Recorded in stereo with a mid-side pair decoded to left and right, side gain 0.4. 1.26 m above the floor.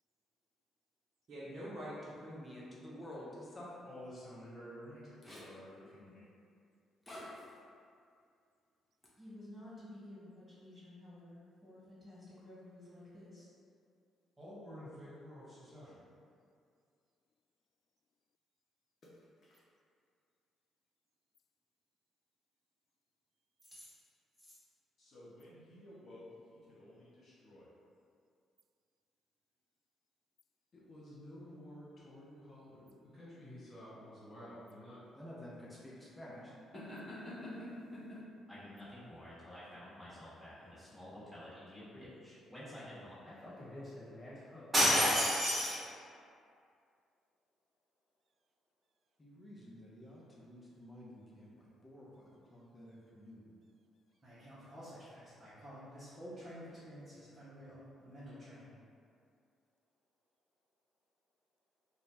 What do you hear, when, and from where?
1.3 s a woman speaking: 65° right, 0.7 m; by 3.8 s 40° left, 0.9 m
3.9 s a man speaking: 25° left, 1.3 m
5.2 s a zipper: 15° left, 0.7 m
9.2 s a woman speaking: 20° right, 1.7 m
14.4 s a man speaking: 25° right, 1.5 m
19.0 s a splash: 50° left, 0.6 m
23.6 s keys jangling: 5° left, 1.2 m
25.0 s a man speaking: 50° left, 1.3 m
30.7 s a woman speaking: 45° left, 0.6 m
33.0 s a man speaking: 40° left, 1.7 m
35.1 s a man speaking: 5° left, 0.7 m
36.7 s laughter: 25° left, 0.9 m
38.5 s a man speaking: 5° left, 1.2 m
43.2 s a man speaking: 10° left, 1.4 m
44.7 s breaking glass: 25° right, 1.1 m
49.2 s a man speaking: 20° left, 0.7 m
54.2 s a man speaking: 35° right, 0.8 m